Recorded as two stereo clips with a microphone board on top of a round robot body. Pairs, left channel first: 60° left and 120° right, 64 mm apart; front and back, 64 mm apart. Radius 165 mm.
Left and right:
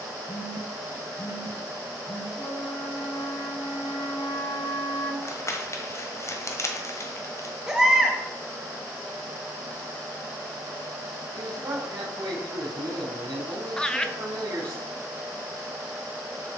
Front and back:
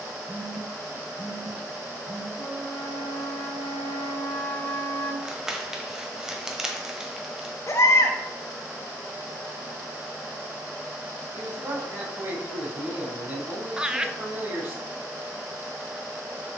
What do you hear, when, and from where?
0.3 s a phone buzzing: 95° left, 5 m
2.4 s a flute: 60° left, 1.6 m
5.2 s crumpling: 100° left, 1.3 m
7.7 s a baby crying: 40° right, 1.6 m
11.3 s a man speaking: 130° right, 3.5 m
13.8 s laughter: 120° left, 1.3 m